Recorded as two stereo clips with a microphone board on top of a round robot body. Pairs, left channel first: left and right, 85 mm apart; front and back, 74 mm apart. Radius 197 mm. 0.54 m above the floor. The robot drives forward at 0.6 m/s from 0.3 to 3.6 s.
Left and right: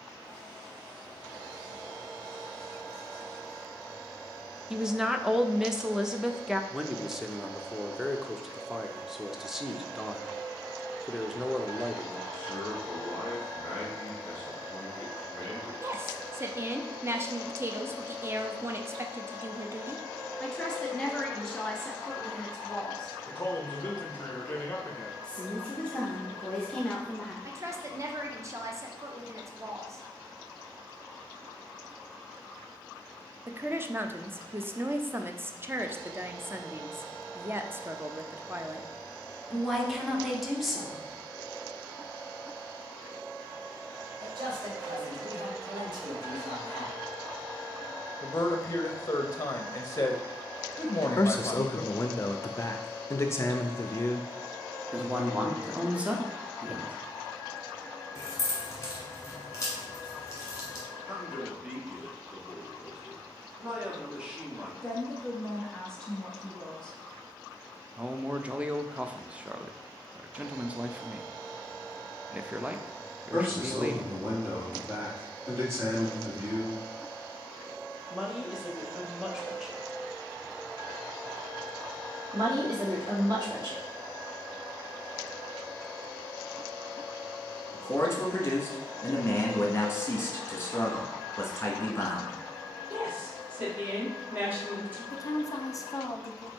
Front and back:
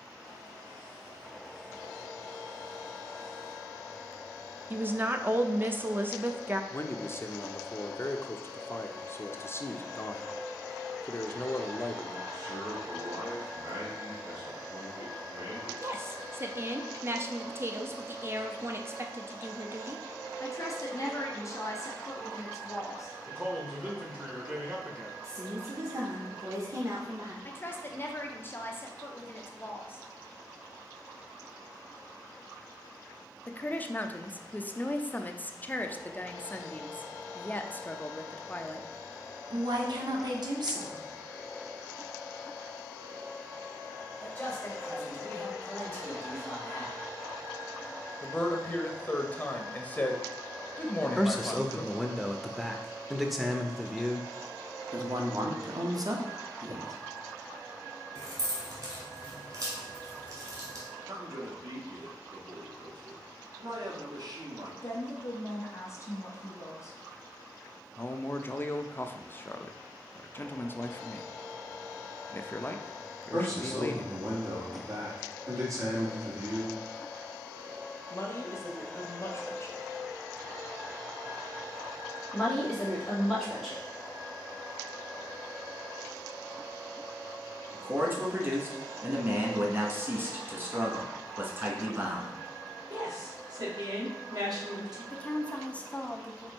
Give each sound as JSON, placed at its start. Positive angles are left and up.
{"t": 4.7, "sound": "a woman speaking", "azimuth_deg": -165, "distance_m": 0.7}
{"t": 6.7, "sound": "a man speaking", "azimuth_deg": -10, "distance_m": 0.7}
{"t": 12.3, "sound": "a man speaking", "azimuth_deg": 155, "distance_m": 2.0}
{"t": 15.8, "sound": "a woman speaking", "azimuth_deg": -140, "distance_m": 0.8}
{"t": 20.4, "sound": "a woman speaking", "azimuth_deg": 10, "distance_m": 1.5}
{"t": 23.3, "sound": "a man speaking", "azimuth_deg": 135, "distance_m": 0.9}
{"t": 25.2, "sound": "a woman speaking", "azimuth_deg": 165, "distance_m": 1.0}
{"t": 27.4, "sound": "a woman speaking", "azimuth_deg": -50, "distance_m": 1.0}
{"t": 33.5, "sound": "a woman speaking", "azimuth_deg": -50, "distance_m": 0.6}
{"t": 39.5, "sound": "a woman speaking", "azimuth_deg": 180, "distance_m": 1.2}
{"t": 44.2, "sound": "a man speaking", "azimuth_deg": -70, "distance_m": 2.0}
{"t": 48.2, "sound": "a man speaking", "azimuth_deg": 55, "distance_m": 0.7}
{"t": 51.2, "sound": "a man speaking", "azimuth_deg": 100, "distance_m": 0.6}
{"t": 54.9, "sound": "a man speaking", "azimuth_deg": -165, "distance_m": 1.0}
{"t": 58.1, "sound": "keys jangling", "azimuth_deg": 145, "distance_m": 1.4}
{"t": 61.1, "sound": "a man speaking", "azimuth_deg": -170, "distance_m": 1.2}
{"t": 64.8, "sound": "a woman speaking", "azimuth_deg": 10, "distance_m": 1.4}
{"t": 68.0, "sound": "a man speaking", "azimuth_deg": -30, "distance_m": 0.6}
{"t": 73.3, "sound": "a man speaking", "azimuth_deg": -140, "distance_m": 1.9}
{"t": 78.1, "sound": "a woman speaking", "azimuth_deg": -10, "distance_m": 1.2}
{"t": 82.3, "sound": "a woman speaking", "azimuth_deg": -85, "distance_m": 1.7}
{"t": 87.7, "sound": "a man speaking", "azimuth_deg": 135, "distance_m": 1.5}
{"t": 92.9, "sound": "a woman speaking", "azimuth_deg": -160, "distance_m": 2.5}
{"t": 95.1, "sound": "a woman speaking", "azimuth_deg": 70, "distance_m": 0.8}